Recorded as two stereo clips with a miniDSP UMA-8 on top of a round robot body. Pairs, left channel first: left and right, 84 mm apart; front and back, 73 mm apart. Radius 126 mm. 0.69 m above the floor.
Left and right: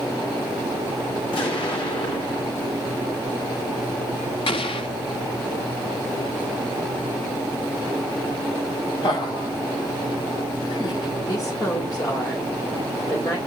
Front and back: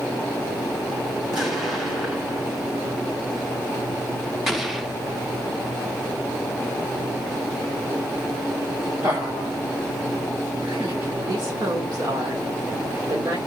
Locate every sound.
1.2 s an explosion: 95° left, 8.5 m
4.5 s an explosion: 90° left, 1.2 m
9.0 s laughter: 120° left, 6 m
11.3 s a woman speaking: 135° left, 4 m